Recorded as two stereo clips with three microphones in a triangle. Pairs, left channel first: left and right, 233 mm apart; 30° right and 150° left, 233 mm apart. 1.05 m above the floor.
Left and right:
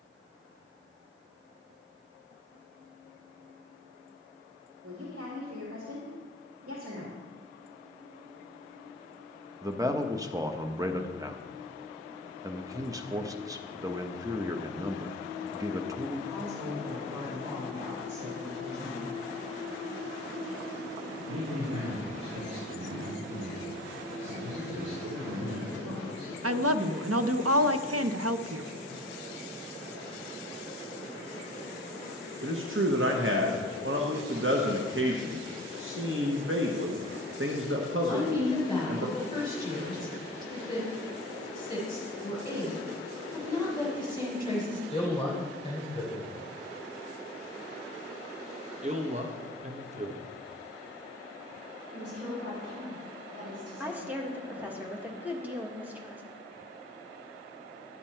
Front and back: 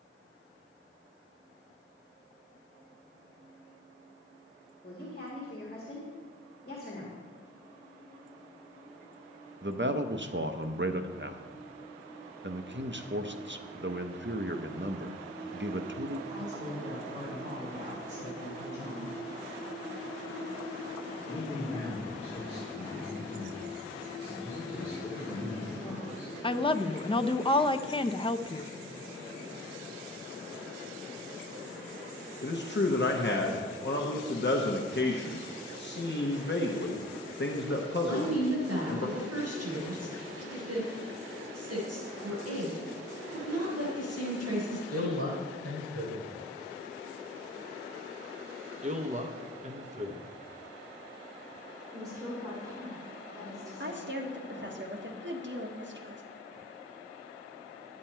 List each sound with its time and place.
4.8 s a woman speaking: 80° right, 2.0 m
9.6 s a man speaking: 165° right, 0.7 m
16.3 s a woman speaking: 150° right, 3.5 m
21.3 s a man speaking: 100° right, 3 m
26.4 s a woman speaking: 100° right, 0.5 m
32.4 s a man speaking: 65° right, 0.9 m
38.1 s a woman speaking: 160° left, 4.5 m
44.9 s a man speaking: 160° left, 5 m
48.8 s a man speaking: 150° right, 0.8 m
51.9 s a woman speaking: 135° right, 3.5 m
53.8 s a woman speaking: 175° right, 1.4 m